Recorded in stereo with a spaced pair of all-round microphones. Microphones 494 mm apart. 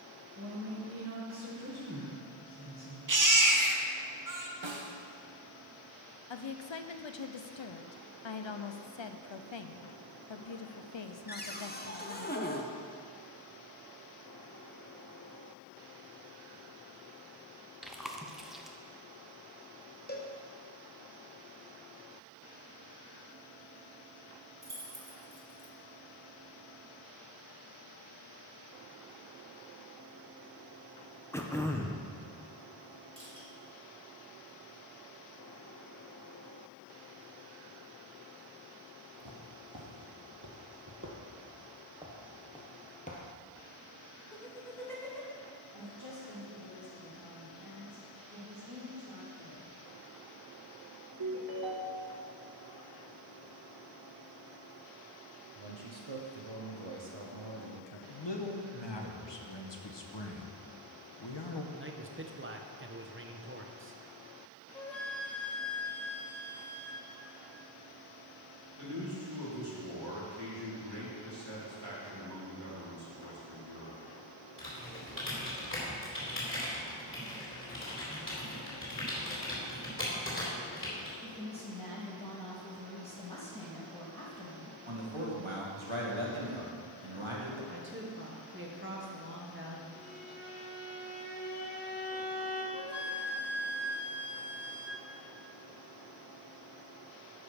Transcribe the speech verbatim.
Of the excitement which had disturbed, I had almost said profane, her beautiful face not the best of the Little matters whence we spring. We are. The night was pitch black and it was raining torrents. The news too of this war occasioned great dissatisfaction among the governments of Western Europe. The innocent man had gone off with Maurice the Mustanger or after him. On the fourth mile, his rider let them go and ride with them. At two o'clock, we had crossed the long valley.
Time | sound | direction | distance
0.4 | a woman speaking | 25° right (ahead or behind) | 1.6 m
3.1 | a baby crying | 40° right (ahead or behind) | 0.9 m
4.6 | a snare drum | 65° right (ahead or behind) | 0.9 m
6.3 | a woman speaking | 65° left (ahead or behind) | 0.6 m
11.3 | a cupboard door | 20° left (ahead or behind) | 0.7 m
17.8 | chewing | centre (ahead or behind) | 0.6 m
20.1 | a cowbell | 20° left (ahead or behind) | 0.8 m
24.6 | keys jangling | 65° right (ahead or behind) | 1.4 m
31.3 | throat clearing | 5° left (ahead or behind) | 0.6 m
33.2 | crushing | 10° right (ahead or behind) | 3 m
39.2 | footsteps | 50° right (ahead or behind) | 2.5 m
44.3 | laughter | 5° left (ahead or behind) | 2.5 m
45.7 | a woman speaking | 50° right (ahead or behind) | 3.5 m
51.2 | a ringtone | 50° right (ahead or behind) | 1.3 m
55.5 | a man speaking | 70° right (ahead or behind) | 0.9 m
58.1 | a man speaking | 60° left (ahead or behind) | 1.0 m
61.7 | a man speaking | 25° right (ahead or behind) | 0.7 m
64.7 | a flute | 5° left (ahead or behind) | 1.0 m
68.8 | a man speaking | 55° right (ahead or behind) | 3 m
74.6 | typing on a keyboard | 25° left (ahead or behind) | 3 m
81.2 | a woman speaking | 10° left (ahead or behind) | 2.5 m
84.9 | a man speaking | 75° right (ahead or behind) | 2.0 m
87.7 | a woman speaking | 25° right (ahead or behind) | 1.5 m
89.9 | a violin | 20° left (ahead or behind) | 1.4 m
92.7 | a flute | 55° left (ahead or behind) | 0.7 m